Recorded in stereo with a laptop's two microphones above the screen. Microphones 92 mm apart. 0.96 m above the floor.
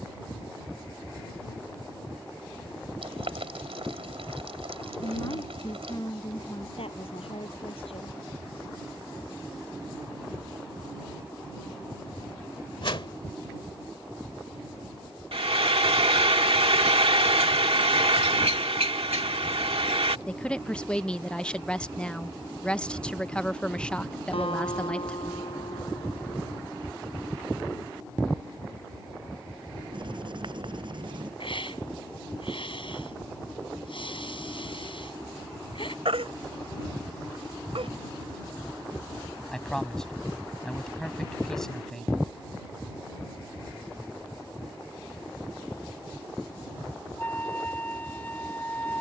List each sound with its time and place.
3.0 s boiling: 85° right
5.0 s a woman speaking: 50° left (ahead or behind)
6.8 s a woman speaking: 80° left
12.8 s a whoosh: 60° left (ahead or behind)
15.3 s frying: 85° right
20.3 s a woman speaking: 10° left (ahead or behind)
24.3 s a guitar: 75° left (ahead or behind)
29.9 s writing: 55° right (ahead or behind)
31.4 s a hiss: 65° left (ahead or behind)
36.0 s a baby crying: 85° right
39.5 s a man speaking: 5° left (ahead or behind)
47.2 s a flute: 20° left (ahead or behind)